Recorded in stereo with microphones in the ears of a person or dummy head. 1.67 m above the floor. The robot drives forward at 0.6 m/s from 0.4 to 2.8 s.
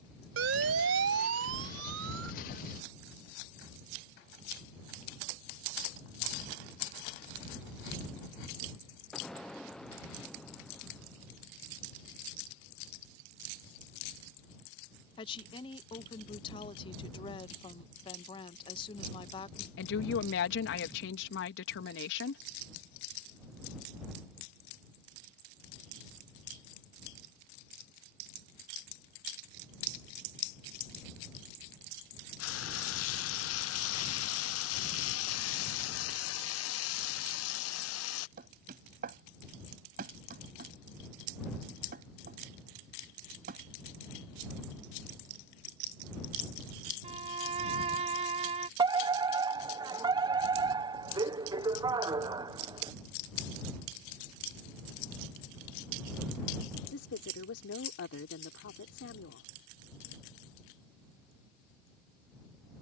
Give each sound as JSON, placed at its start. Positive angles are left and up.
{"t": 0.4, "sound": "a siren", "side_deg": -75}
{"t": 9.1, "sound": "an explosion", "side_deg": 5}
{"t": 15.2, "sound": "a woman speaking", "side_deg": 30}
{"t": 19.8, "sound": "a woman speaking", "side_deg": 75}
{"t": 32.4, "sound": "frying", "side_deg": 80}
{"t": 38.4, "sound": "knocking", "side_deg": -55}
{"t": 47.0, "sound": "a violin", "side_deg": -40}
{"t": 48.8, "sound": "a fire alarm", "side_deg": -25}
{"t": 56.9, "sound": "a woman speaking", "side_deg": 80}